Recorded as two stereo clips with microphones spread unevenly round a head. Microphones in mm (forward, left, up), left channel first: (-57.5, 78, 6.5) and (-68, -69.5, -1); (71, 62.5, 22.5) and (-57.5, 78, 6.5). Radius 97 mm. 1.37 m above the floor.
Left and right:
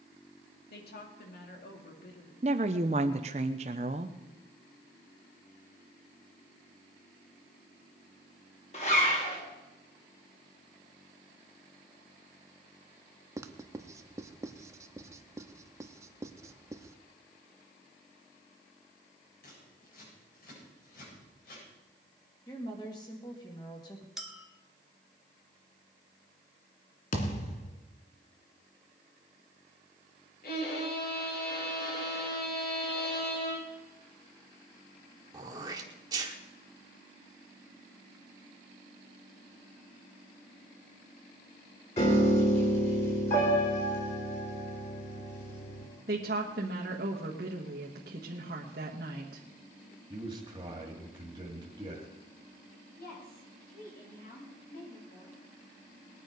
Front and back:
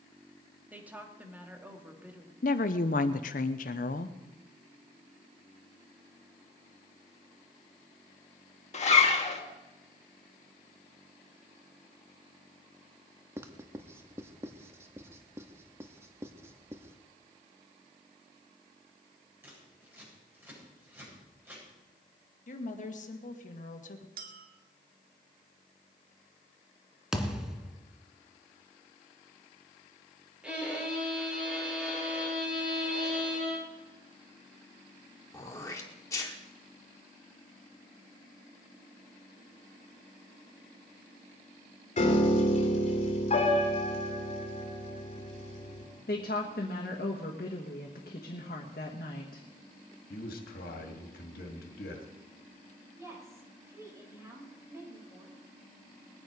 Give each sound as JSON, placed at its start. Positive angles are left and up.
{"t": 0.7, "sound": "a woman speaking", "azimuth_deg": 95, "distance_m": 2.5}
{"t": 2.4, "sound": "a woman speaking", "azimuth_deg": -40, "distance_m": 0.7}
{"t": 8.7, "sound": "a zipper", "azimuth_deg": 25, "distance_m": 2.0}
{"t": 13.4, "sound": "writing", "azimuth_deg": -130, "distance_m": 0.8}
{"t": 19.4, "sound": "scissors", "azimuth_deg": 100, "distance_m": 8.5}
{"t": 22.5, "sound": "a woman speaking", "azimuth_deg": 15, "distance_m": 1.8}
{"t": 24.2, "sound": "a clink", "azimuth_deg": 175, "distance_m": 1.6}
{"t": 27.1, "sound": "a thud", "azimuth_deg": 85, "distance_m": 2.0}
{"t": 30.4, "sound": "a violin", "azimuth_deg": 90, "distance_m": 5.0}
{"t": 35.3, "sound": "throat clearing", "azimuth_deg": -40, "distance_m": 1.0}
{"t": 42.0, "sound": "a piano", "azimuth_deg": 25, "distance_m": 3.5}
{"t": 46.1, "sound": "a woman speaking", "azimuth_deg": -50, "distance_m": 1.3}
{"t": 50.1, "sound": "a man speaking", "azimuth_deg": -25, "distance_m": 2.0}
{"t": 53.0, "sound": "a woman speaking", "azimuth_deg": 105, "distance_m": 7.0}